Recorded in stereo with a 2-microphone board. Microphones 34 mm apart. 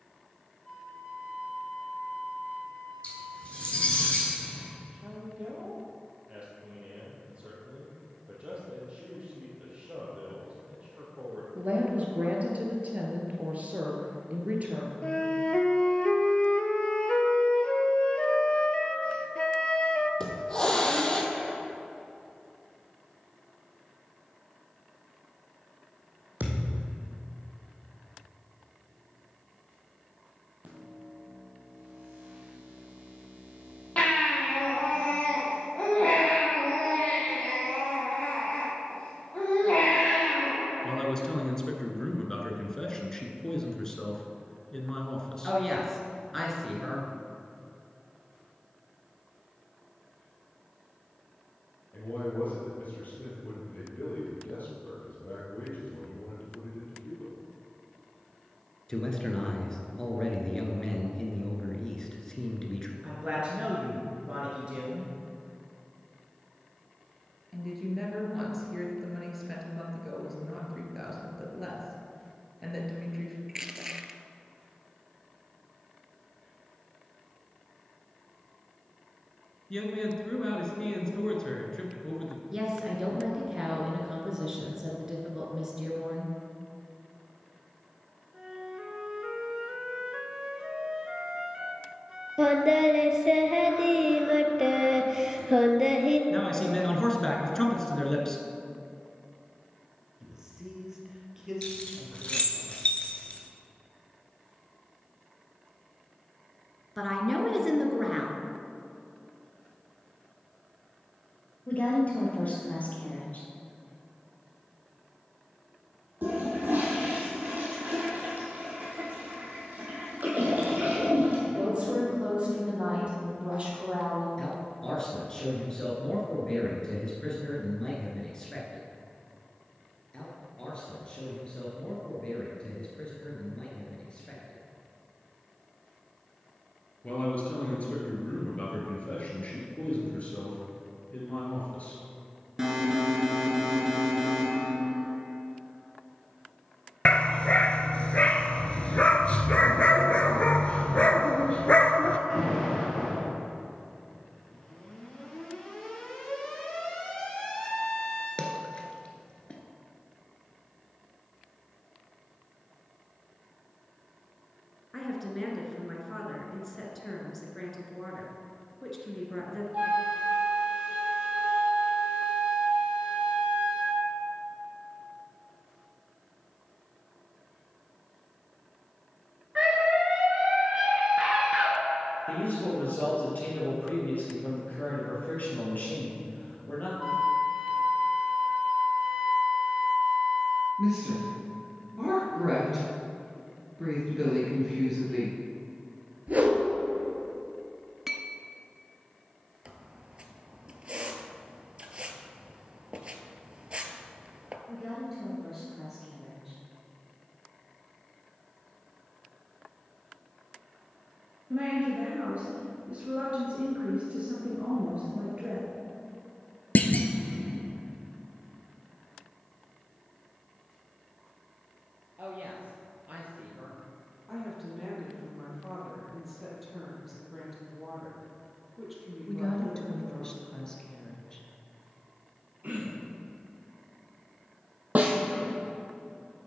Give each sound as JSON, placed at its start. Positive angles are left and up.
{"t": 0.7, "sound": "a flute", "side_deg": 15, "distance_m": 2.5}
{"t": 3.0, "sound": "cutlery clinking", "side_deg": 40, "distance_m": 2.5}
{"t": 4.9, "sound": "a man speaking", "side_deg": -35, "distance_m": 3.0}
{"t": 11.6, "sound": "a woman speaking", "side_deg": -50, "distance_m": 1.6}
{"t": 15.0, "sound": "a flute", "side_deg": 30, "distance_m": 0.6}
{"t": 20.2, "sound": "a hiss", "side_deg": 20, "distance_m": 1.0}
{"t": 26.4, "sound": "a thud", "side_deg": -60, "distance_m": 1.2}
{"t": 30.6, "sound": "a microwave", "side_deg": -55, "distance_m": 2.5}
{"t": 34.0, "sound": "a baby crying", "side_deg": 40, "distance_m": 2.5}
{"t": 40.8, "sound": "a man speaking", "side_deg": 20, "distance_m": 1.1}
{"t": 45.4, "sound": "a woman speaking", "side_deg": 0, "distance_m": 1.8}
{"t": 51.9, "sound": "a man speaking", "side_deg": 60, "distance_m": 3.0}
{"t": 58.9, "sound": "a man speaking", "side_deg": 20, "distance_m": 1.2}
{"t": 63.0, "sound": "a man speaking", "side_deg": -35, "distance_m": 1.7}
{"t": 67.5, "sound": "a woman speaking", "side_deg": -5, "distance_m": 1.9}
{"t": 73.5, "sound": "crushing", "side_deg": -15, "distance_m": 0.6}
{"t": 79.7, "sound": "a man speaking", "side_deg": 20, "distance_m": 1.4}
{"t": 82.5, "sound": "a woman speaking", "side_deg": -15, "distance_m": 1.3}
{"t": 88.3, "sound": "a flute", "side_deg": -25, "distance_m": 0.7}
{"t": 92.4, "sound": "singing", "side_deg": -15, "distance_m": 0.7}
{"t": 96.3, "sound": "a man speaking", "side_deg": 15, "distance_m": 1.1}
{"t": 100.2, "sound": "a man speaking", "side_deg": -15, "distance_m": 2.5}
{"t": 101.6, "sound": "keys jangling", "side_deg": 35, "distance_m": 1.2}
{"t": 107.0, "sound": "a woman speaking", "side_deg": 0, "distance_m": 1.2}
{"t": 111.7, "sound": "a woman speaking", "side_deg": 45, "distance_m": 2.0}
{"t": 116.2, "sound": "a toilet flushing", "side_deg": -75, "distance_m": 2.0}
{"t": 121.5, "sound": "a woman speaking", "side_deg": -35, "distance_m": 3.5}
{"t": 124.4, "sound": "a man speaking", "side_deg": 25, "distance_m": 1.8}
{"t": 130.1, "sound": "a man speaking", "side_deg": 30, "distance_m": 1.7}
{"t": 137.0, "sound": "a man speaking", "side_deg": 45, "distance_m": 2.0}
{"t": 142.6, "sound": "an alarm", "side_deg": -15, "distance_m": 1.5}
{"t": 147.1, "sound": "a dog barking", "side_deg": 40, "distance_m": 0.5}
{"t": 152.3, "sound": "an alarm", "side_deg": 25, "distance_m": 2.5}
{"t": 158.4, "sound": "a splash", "side_deg": 35, "distance_m": 1.1}
{"t": 164.9, "sound": "a woman speaking", "side_deg": 5, "distance_m": 1.6}
{"t": 169.7, "sound": "a flute", "side_deg": -40, "distance_m": 1.7}
{"t": 179.6, "sound": "a scream", "side_deg": -25, "distance_m": 1.2}
{"t": 182.3, "sound": "a man speaking", "side_deg": 55, "distance_m": 3.0}
{"t": 187.0, "sound": "a flute", "side_deg": -15, "distance_m": 3.0}
{"t": 190.8, "sound": "a woman speaking", "side_deg": -5, "distance_m": 1.7}
{"t": 196.3, "sound": "a whoosh", "side_deg": -50, "distance_m": 1.3}
{"t": 198.1, "sound": "a clink", "side_deg": -10, "distance_m": 0.7}
{"t": 199.7, "sound": "a squeak", "side_deg": -35, "distance_m": 0.8}
{"t": 204.7, "sound": "a woman speaking", "side_deg": -10, "distance_m": 2.0}
{"t": 211.5, "sound": "a woman speaking", "side_deg": -40, "distance_m": 1.9}
{"t": 216.8, "sound": "a clunk", "side_deg": 55, "distance_m": 0.7}
{"t": 222.2, "sound": "a woman speaking", "side_deg": -60, "distance_m": 2.0}
{"t": 224.3, "sound": "a woman speaking", "side_deg": -5, "distance_m": 3.0}
{"t": 229.3, "sound": "a woman speaking", "side_deg": 20, "distance_m": 1.5}
{"t": 232.6, "sound": "throat clearing", "side_deg": -60, "distance_m": 3.0}
{"t": 234.9, "sound": "a snare drum", "side_deg": -50, "distance_m": 1.8}